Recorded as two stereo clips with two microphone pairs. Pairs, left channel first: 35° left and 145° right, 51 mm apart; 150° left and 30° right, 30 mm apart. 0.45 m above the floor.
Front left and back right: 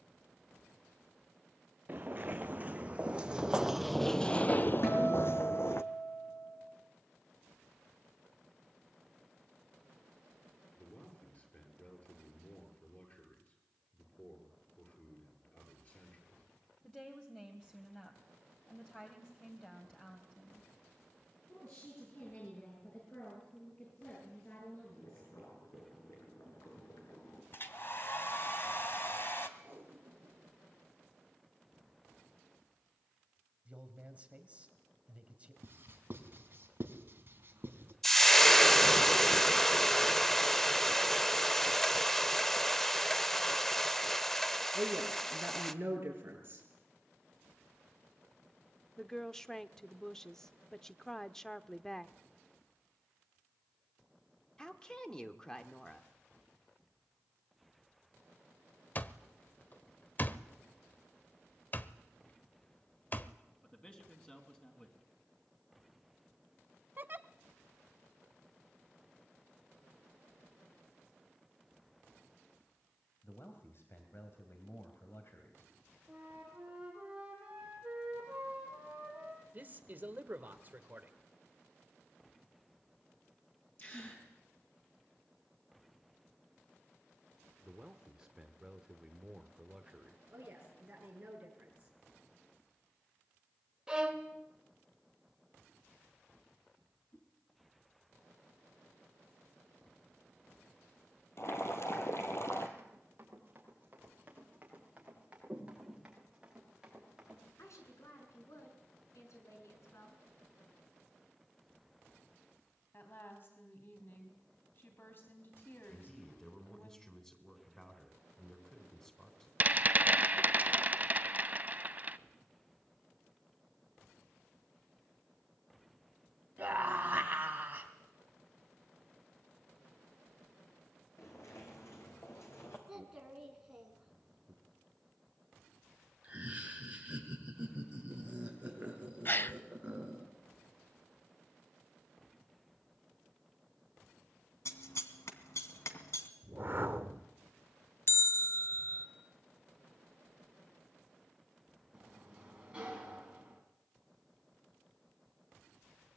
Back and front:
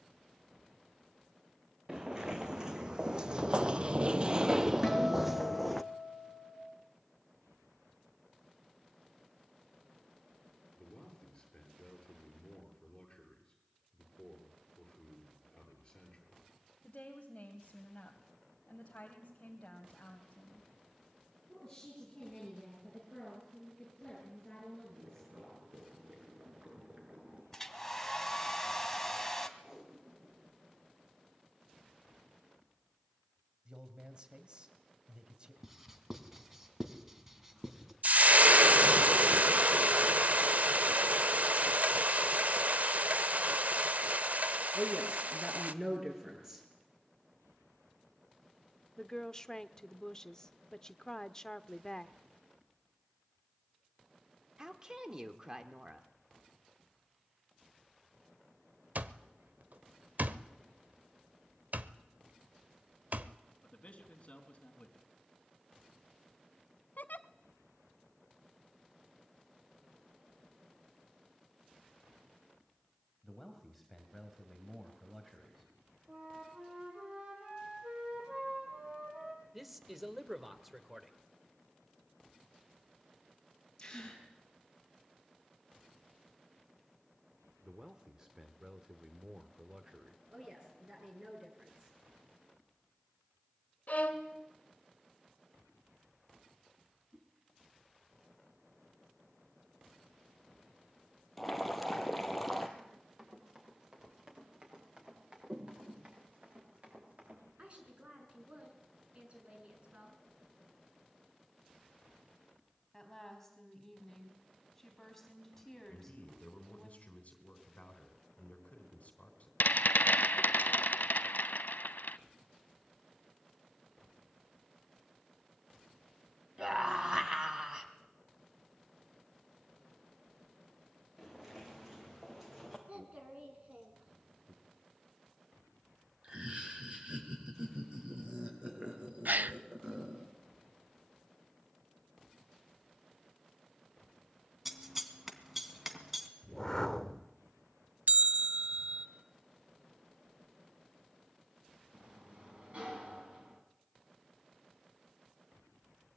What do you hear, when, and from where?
1.9 s footsteps: 90° right, 1.5 m; by 5.8 s 60° left, 1.0 m
4.8 s a guitar: 50° left, 6.5 m
10.8 s a man speaking: 90° left, 7.5 m
16.8 s a woman speaking: 105° left, 2.5 m
21.5 s a woman speaking: 75° left, 9.5 m
24.9 s boiling: 25° left, 6 m
27.5 s a hair dryer: 75° left, 1.6 m
29.6 s tape being pulled: 90° right, 4.5 m
33.6 s a man speaking: 80° right, 2 m
35.6 s writing: 105° right, 1.9 m
38.0 s frying: 45° right, 0.7 m
44.7 s a woman speaking: 95° right, 7 m
49.0 s a woman speaking: 105° left, 0.8 m
54.6 s a woman speaking: 10° right, 1.3 m
59.0 s an alarm clock: 10° right, 0.8 m
63.6 s a man speaking: 105° left, 3.5 m
67.0 s a giggle: 170° left, 0.6 m
73.2 s a man speaking: 65° left, 3 m
76.1 s a flute: 75° right, 5 m
79.5 s a man speaking: 105° right, 1.8 m
83.8 s a gasp: 85° left, 5.5 m
87.6 s a man speaking: 80° right, 1.4 m
90.3 s a woman speaking: 85° right, 8 m
93.9 s a violin: 140° left, 2 m
97.1 s a whoosh: 20° left, 5 m
101.4 s boiling: 65° left, 2.5 m
102.8 s running footsteps: 100° right, 7 m; by 107.4 s 65° right, 9.5 m
107.6 s a woman speaking: 25° left, 6 m
112.9 s a woman speaking: 75° left, 4 m
115.9 s a man speaking: 115° left, 3.5 m
119.6 s a rattle: 160° left, 0.7 m
126.6 s a scream: 90° right, 3.5 m
131.2 s footsteps: 55° left, 7 m; by 132.8 s 65° left, 5 m
132.9 s a child speaking: 70° right, 4 m
136.2 s laughter: 80° right, 5.5 m
139.2 s a gasp: 10° right, 0.5 m
144.7 s scissors: 55° left, 1.6 m
146.4 s a whoosh: 140° right, 1.1 m
148.1 s a bell: straight ahead, 1.0 m
151.9 s a sliding door: 75° right, 4.5 m